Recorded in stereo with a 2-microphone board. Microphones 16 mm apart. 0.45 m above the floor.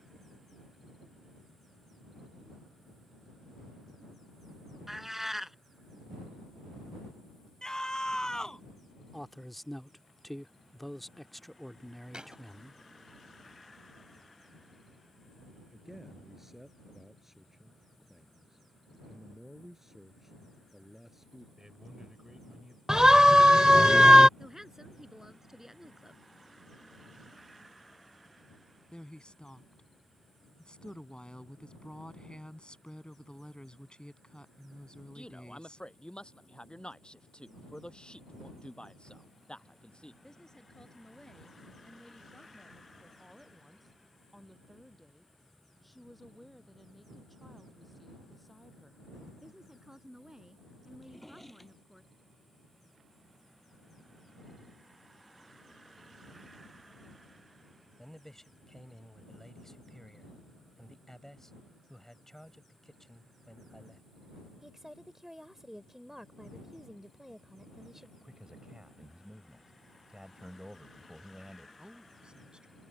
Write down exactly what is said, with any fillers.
Author's note to those extraordinary twin. Again, we set about searching things, and the more we searched, the less we... They had wounded a great many of them. Though handsome, he belonged to the Ugly Club. There he stopped. He stood a while with his broad hands spread over the letters which he had cut in those early days. You know, I'm afraid you must let me have your night shift, too, for the sheet won't do by itself. That I can see. Business had called him away, and Lady Throckmorton, all at once, on the third day, she was aware that a naked child was seated beside her. Business had called him away, and Lady Throckmorton, of course. Then the bishop came in with the Lady Superior, and the abbess, who had charge of the kitchen when I left. He excited the curiosity of King Mark by refusing to play upon it till he should... Quick as a cat in his movements, Dad turned over before he landed. Oh,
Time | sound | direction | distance
4.9 | a cat meowing | 20° right (ahead or behind) | ?
7.6 | a scream | 45° left (ahead or behind) | ?
9.1 | a man speaking | 15° left (ahead or behind) | ?
12.1 | a thud | 80° right | ?
15.7 | a man speaking | 20° right (ahead or behind) | ?
21.6 | a man speaking | 50° right (ahead or behind) | ?
22.9 | a siren | 45° right (ahead or behind) | ?
24.4 | a woman speaking | 30° right (ahead or behind) | ?
28.9 | a woman speaking | 75° left (ahead or behind) | ?
35.1 | a man speaking | 85° left | ?
40.2 | a woman speaking | 40° left (ahead or behind) | ?
43.2 | a woman speaking | 5° left (ahead or behind) | ?
49.4 | a woman speaking | 35° right (ahead or behind) | ?
51.0 | a drawer | 10° left (ahead or behind) | ?
58.0 | a man speaking | 25° left (ahead or behind) | ?
64.6 | a woman speaking | 25° right (ahead or behind) | ?
68.2 | a man speaking | 65° right (ahead or behind) | ?
71.8 | a man speaking | 70° right (ahead or behind) | ?